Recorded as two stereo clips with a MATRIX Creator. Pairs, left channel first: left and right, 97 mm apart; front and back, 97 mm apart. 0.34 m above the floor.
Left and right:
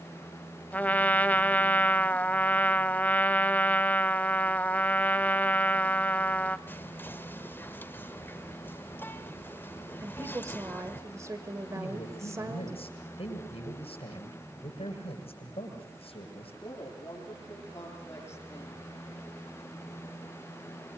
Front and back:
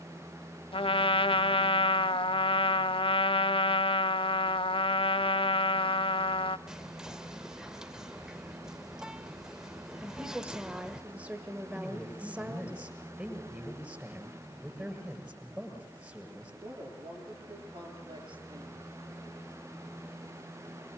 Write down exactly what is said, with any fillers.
People say I through the circular valley is silence. They will even stand with their heads above the surface.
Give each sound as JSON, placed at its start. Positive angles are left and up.
{"t": 0.7, "sound": "a trumpet", "azimuth_deg": 15, "distance_m": 0.6}
{"t": 6.7, "sound": "whispering", "azimuth_deg": 105, "distance_m": 1.1}
{"t": 10.0, "sound": "a woman speaking", "azimuth_deg": -115, "distance_m": 1.6}
{"t": 11.7, "sound": "a man speaking", "azimuth_deg": 105, "distance_m": 8.0}
{"t": 16.6, "sound": "a woman speaking", "azimuth_deg": 150, "distance_m": 9.0}